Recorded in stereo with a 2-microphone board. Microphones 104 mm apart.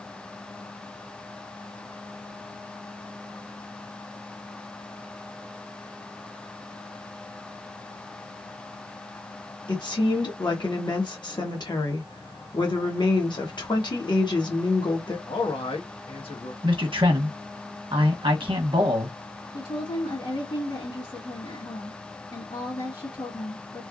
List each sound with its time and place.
9.7 s a woman speaking: 45° left (ahead or behind), 1.1 m
15.3 s a man speaking: 60° left (ahead or behind), 1.1 m
16.6 s a man speaking: 55° right (ahead or behind), 1.1 m
19.5 s a woman speaking: 45° left (ahead or behind), 1.7 m